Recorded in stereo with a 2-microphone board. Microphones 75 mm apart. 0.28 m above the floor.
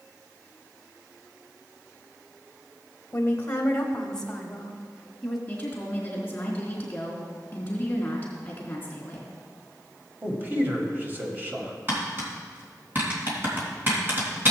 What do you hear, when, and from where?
3.1 s a woman speaking: 25° left (ahead or behind), 1.2 m; by 5.4 s centre (ahead or behind), 1.7 m
5.5 s a woman speaking: 25° left (ahead or behind), 4 m
10.2 s a man speaking: 30° right (ahead or behind), 1.7 m
11.9 s tapping: 30° right (ahead or behind), 3 m